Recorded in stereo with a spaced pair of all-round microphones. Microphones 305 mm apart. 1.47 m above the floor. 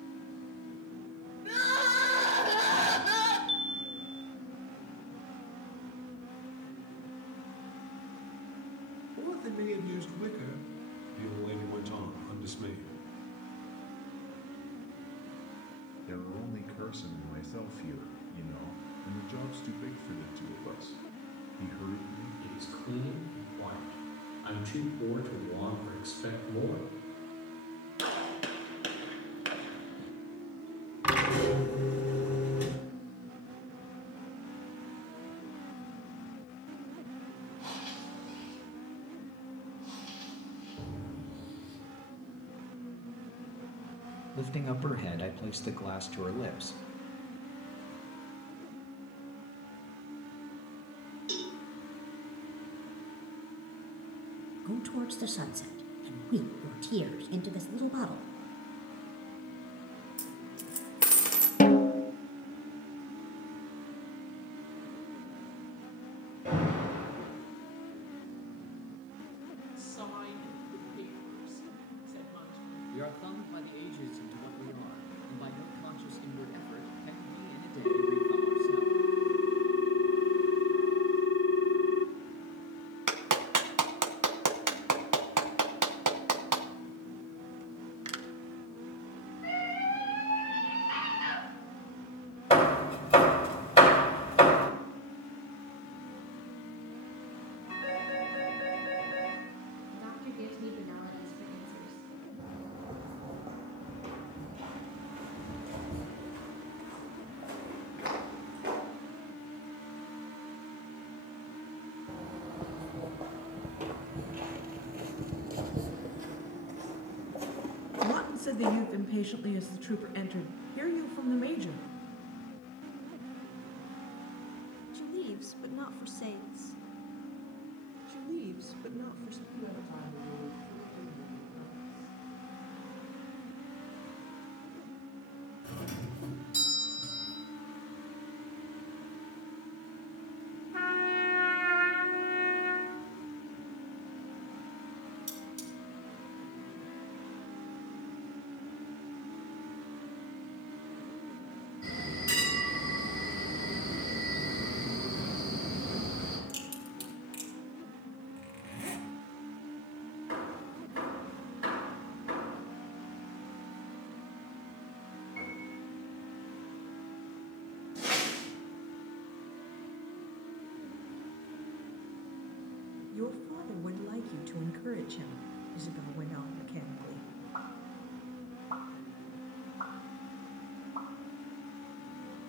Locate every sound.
1.4 s crying: 20° right (ahead or behind), 1.6 m
3.5 s a chime: 20° right (ahead or behind), 0.5 m
9.2 s a man speaking: 75° right (ahead or behind), 2 m
16.1 s a man speaking: 35° left (ahead or behind), 1.0 m
22.4 s a man speaking: 45° left (ahead or behind), 3.5 m
28.0 s a gunshot: 50° right (ahead or behind), 1.8 m
31.0 s a drill: 65° left (ahead or behind), 3.5 m
37.6 s breathing: 75° right (ahead or behind), 4.5 m
40.8 s an explosion: centre (ahead or behind), 5 m
44.4 s a man speaking: 20° left (ahead or behind), 1.3 m
51.3 s a cowbell: 45° right (ahead or behind), 2 m
54.6 s a woman speaking: 40° right (ahead or behind), 1.4 m
60.2 s a dropped coin: 25° left (ahead or behind), 1.6 m
61.6 s a snare drum: 25° left (ahead or behind), 0.6 m
66.5 s an alarm: 25° right (ahead or behind), 8.5 m
69.8 s a woman speaking: 15° left (ahead or behind), 3.5 m
72.9 s a man speaking: 40° left (ahead or behind), 1.5 m
77.8 s a ringtone: 40° left (ahead or behind), 0.6 m
83.1 s a clap: 70° right (ahead or behind), 0.9 m
89.4 s a scream: 80° right, 8 m
92.5 s hammering: 20° left (ahead or behind), 2.5 m
97.7 s a phone ringing: 80° right, 10 m
99.9 s a woman speaking: 55° right (ahead or behind), 1.9 m
102.4 s footsteps: 15° right (ahead or behind), 4 m; by 108.8 s 35° right (ahead or behind), 7 m
112.1 s footsteps: 10° right (ahead or behind), 3 m; by 118.8 s 15° right (ahead or behind), 4 m
118.0 s a woman speaking: 40° left (ahead or behind), 1.3 m
124.9 s a woman speaking: 65° left (ahead or behind), 0.6 m
128.1 s a woman speaking: 30° right (ahead or behind), 0.7 m
129.5 s a woman speaking: 85° right, 8.5 m
135.6 s a doorbell: 50° left (ahead or behind), 1.9 m
140.7 s a trumpet: 30° left (ahead or behind), 3 m
145.3 s cutlery clinking: 70° right (ahead or behind), 3 m
151.8 s a bell: 85° right, 5.5 m
156.5 s a crack: 15° right (ahead or behind), 3 m
158.4 s a zipper: 30° right (ahead or behind), 1.8 m
160.3 s hammering: 45° right (ahead or behind), 5 m
165.4 s a piano: 80° right, 8 m
167.9 s a whoosh: 35° right (ahead or behind), 6 m
173.1 s a woman speaking: 35° right (ahead or behind), 1.3 m
177.5 s a pop: 30° right (ahead or behind), 2 m